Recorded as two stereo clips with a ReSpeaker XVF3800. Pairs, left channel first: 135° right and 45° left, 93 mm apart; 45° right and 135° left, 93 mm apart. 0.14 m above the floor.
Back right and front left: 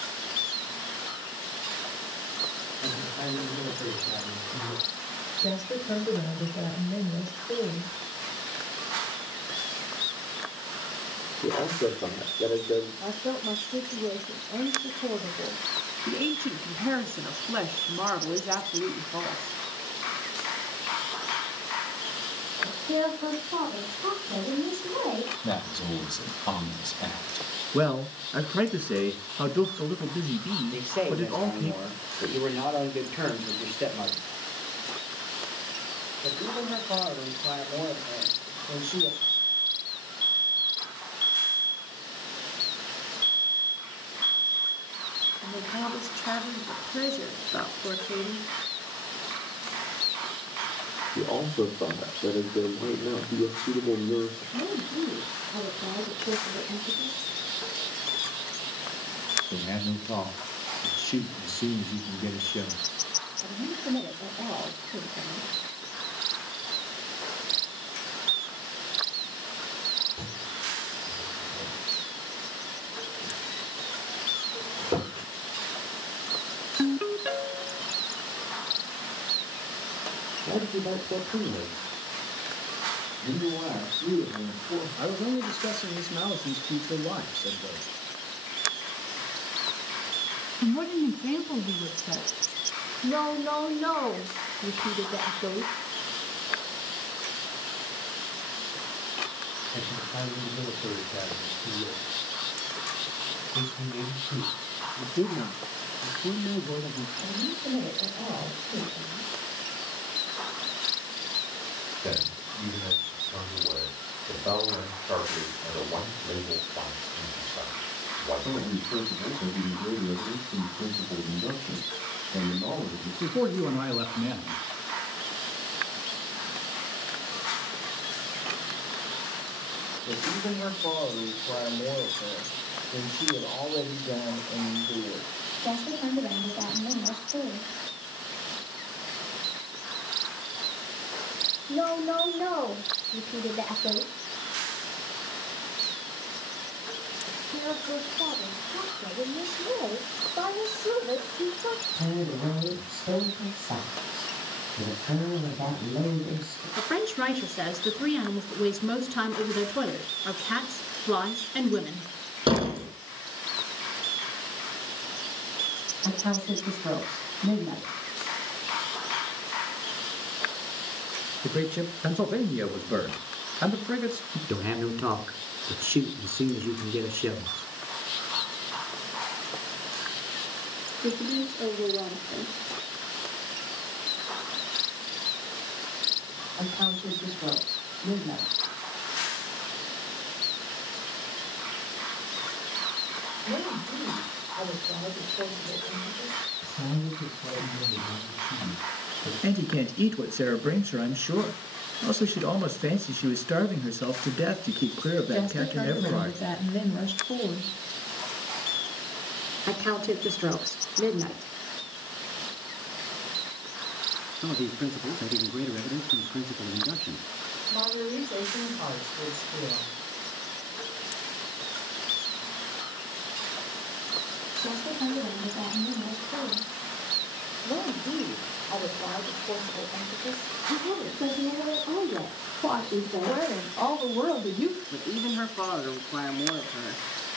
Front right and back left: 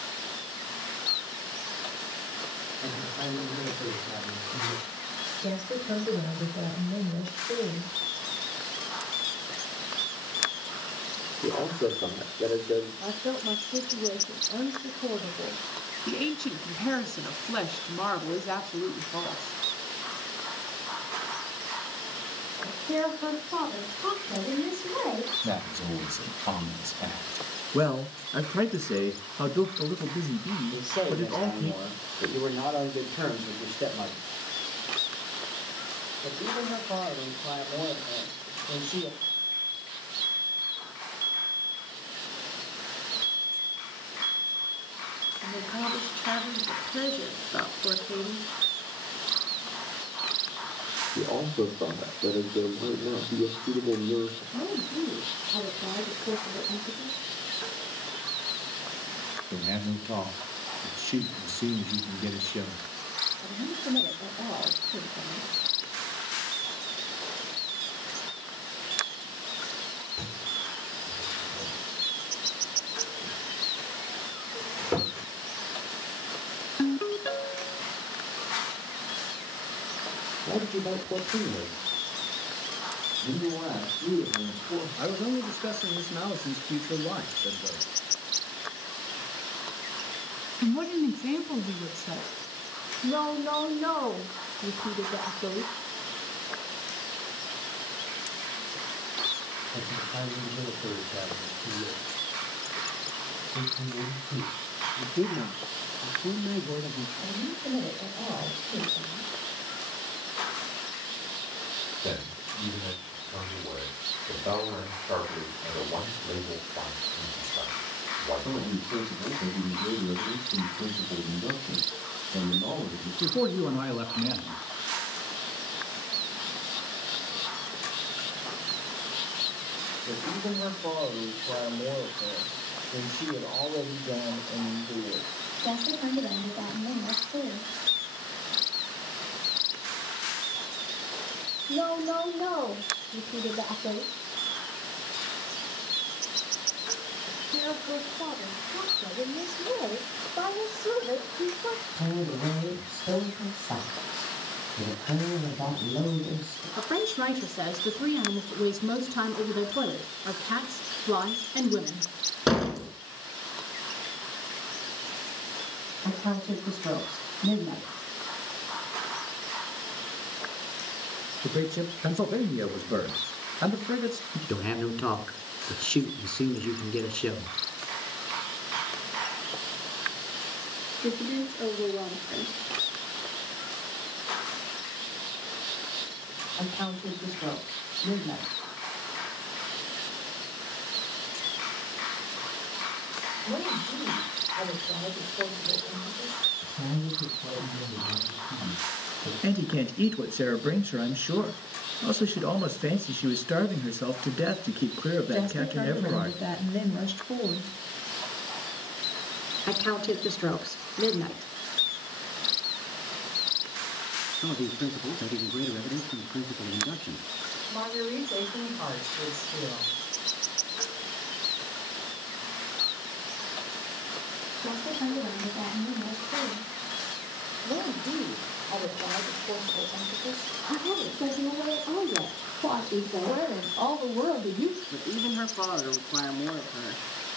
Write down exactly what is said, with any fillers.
Casper turned around without and then rushed forward. You also thought that as though I felt my situation unsupportable. The ancient comparison of flesh to marble is absolutely false. Hear her father talk to her in this way? That is always a harmless act. Well, I've tried to say, how doth the little busy bee, they say, but it all came... that you were not on good terms with your stepmother. But even her father required more of her than she had. And they call this traveling a pleasure, thought poor Katie. She also thought that as there might not be a suitable nurse. No, indeed, I replied with personal empathy. Then have no talk. Shoot as soon as you can get a show. I didn't permit it at all, said Frank. Why did you bite poor Primrose? Then you laughed three of her in four. I was only discussing Miss Malison's future life, said Bert. And what an example he would set. No, no, no, repeated the echoes. At the Highland Military Academy, P A, eighteen eighty-two. I did not. Upon my word of honor. I didn't commit it at all, said Frank. Then, even as she turned away, the bell rang sharply and a white label flashed into sight. White. Some of these principles have even greater evidence than the principle of induction, and the knowledge of the... Before you and I left Manning, but even her father required more of her than she had already done and endured. Jasper turned around without and then rushed forward. No, no, no, repeated the echoes. Hear her father talked of in this way by his servant to what? Carried away in stoical silence, with a kernel of that low instinct. A French writer says the three animals that waste most time over their toilet are cats, flies, and women. I counted the strokes. Midnight. The great ship Pennsylvania was burned, and the frigates... Don't have no talk, but shoot as soon as you can get a show. Diffidence overwhelmed him. I counted the strokes. Midnight. No, indeed, I replied with forcible emphasis. The sound of the frightened men did not recede. But Auntie can't eat what Sarah brings her, I'm sure. Also, she'd almost fancy she was starving herself to death to keep clear of that Jasper Captain Everard. With that and then rushed forward. I counted the strokes. Midnight. Some of these principles have even greater evidence than the principle of induction. Marguerite's aching heart stood still. Jasper turned around with that and then rushed forward. No, indeed, I replied with forcible emphasis. I haven't said the word at all yet. Why, Ethan? Where in all the world did you... But even her father required more of her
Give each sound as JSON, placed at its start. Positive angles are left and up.
{"t": 2.8, "sound": "a man speaking", "azimuth_deg": 95, "distance_m": 8.5}
{"t": 5.4, "sound": "a woman speaking", "azimuth_deg": 170, "distance_m": 7.0}
{"t": 11.4, "sound": "a man speaking", "azimuth_deg": -165, "distance_m": 3.0}
{"t": 13.0, "sound": "a woman speaking", "azimuth_deg": 100, "distance_m": 3.0}
{"t": 16.1, "sound": "a woman speaking", "azimuth_deg": 35, "distance_m": 1.1}
{"t": 22.6, "sound": "a woman speaking", "azimuth_deg": 65, "distance_m": 6.5}
{"t": 25.4, "sound": "a man speaking", "azimuth_deg": -170, "distance_m": 3.5}
{"t": 27.7, "sound": "a man speaking", "azimuth_deg": 110, "distance_m": 1.6}
{"t": 30.7, "sound": "a man speaking", "azimuth_deg": 110, "distance_m": 3.5}
{"t": 36.2, "sound": "a man speaking", "azimuth_deg": 110, "distance_m": 4.0}
{"t": 39.2, "sound": "a fire alarm", "azimuth_deg": 80, "distance_m": 7.0}
{"t": 45.4, "sound": "a woman speaking", "azimuth_deg": -105, "distance_m": 1.7}
{"t": 51.1, "sound": "a man speaking", "azimuth_deg": 170, "distance_m": 4.0}
{"t": 54.5, "sound": "a woman speaking", "azimuth_deg": 60, "distance_m": 9.5}
{"t": 59.5, "sound": "a man speaking", "azimuth_deg": -175, "distance_m": 2.5}
{"t": 63.4, "sound": "a woman speaking", "azimuth_deg": 110, "distance_m": 3.5}
{"t": 70.2, "sound": "a squeak", "azimuth_deg": 80, "distance_m": 8.5}
{"t": 76.8, "sound": "a ringtone", "azimuth_deg": -10, "distance_m": 0.9}
{"t": 80.5, "sound": "a man speaking", "azimuth_deg": 50, "distance_m": 3.5}
{"t": 83.2, "sound": "a man speaking", "azimuth_deg": 90, "distance_m": 9.5}
{"t": 85.0, "sound": "a man speaking", "azimuth_deg": 75, "distance_m": 1.9}
{"t": 90.6, "sound": "a woman speaking", "azimuth_deg": -140, "distance_m": 1.1}
{"t": 93.0, "sound": "a woman speaking", "azimuth_deg": 145, "distance_m": 1.7}
{"t": 99.7, "sound": "a man speaking", "azimuth_deg": -170, "distance_m": 3.5}
{"t": 105.0, "sound": "a woman speaking", "azimuth_deg": -165, "distance_m": 2.0}
{"t": 107.2, "sound": "a woman speaking", "azimuth_deg": 65, "distance_m": 5.5}
{"t": 112.0, "sound": "a man speaking", "azimuth_deg": 110, "distance_m": 9.0}
{"t": 118.4, "sound": "a man speaking", "azimuth_deg": 110, "distance_m": 5.5}
{"t": 123.2, "sound": "a man speaking", "azimuth_deg": 90, "distance_m": 1.7}
{"t": 130.1, "sound": "a man speaking", "azimuth_deg": -175, "distance_m": 3.5}
{"t": 135.6, "sound": "a woman speaking", "azimuth_deg": 125, "distance_m": 6.5}
{"t": 141.7, "sound": "a woman speaking", "azimuth_deg": 125, "distance_m": 2.5}
{"t": 147.3, "sound": "a woman speaking", "azimuth_deg": 95, "distance_m": 3.5}
{"t": 151.9, "sound": "a woman speaking", "azimuth_deg": 65, "distance_m": 5.5}
{"t": 156.8, "sound": "a woman speaking", "azimuth_deg": 135, "distance_m": 2.0}
{"t": 162.5, "sound": "a door slam", "azimuth_deg": 50, "distance_m": 3.5}
{"t": 166.0, "sound": "a woman speaking", "azimuth_deg": 105, "distance_m": 8.5}
{"t": 171.4, "sound": "a man speaking", "azimuth_deg": 115, "distance_m": 1.9}
{"t": 174.5, "sound": "a man speaking", "azimuth_deg": 25, "distance_m": 1.3}
{"t": 181.0, "sound": "a woman speaking", "azimuth_deg": 65, "distance_m": 2.5}
{"t": 186.6, "sound": "a woman speaking", "azimuth_deg": 80, "distance_m": 5.5}
{"t": 193.4, "sound": "a woman speaking", "azimuth_deg": 75, "distance_m": 8.0}
{"t": 196.6, "sound": "a man speaking", "azimuth_deg": 175, "distance_m": 5.0}
{"t": 199.4, "sound": "a man speaking", "azimuth_deg": 85, "distance_m": 1.5}
{"t": 205.3, "sound": "a woman speaking", "azimuth_deg": 180, "distance_m": 2.0}
{"t": 209.7, "sound": "a woman speaking", "azimuth_deg": 25, "distance_m": 1.4}
{"t": 214.4, "sound": "a man speaking", "azimuth_deg": -15, "distance_m": 1.1}
{"t": 217.7, "sound": "a woman speaking", "azimuth_deg": 70, "distance_m": 7.5}
{"t": 224.6, "sound": "a woman speaking", "azimuth_deg": 90, "distance_m": 7.5}
{"t": 227.7, "sound": "a woman speaking", "azimuth_deg": 165, "distance_m": 5.0}
{"t": 230.7, "sound": "a woman speaking", "azimuth_deg": 75, "distance_m": 4.0}
{"t": 232.6, "sound": "a woman speaking", "azimuth_deg": 140, "distance_m": 4.0}
{"t": 234.9, "sound": "a man speaking", "azimuth_deg": -70, "distance_m": 1.2}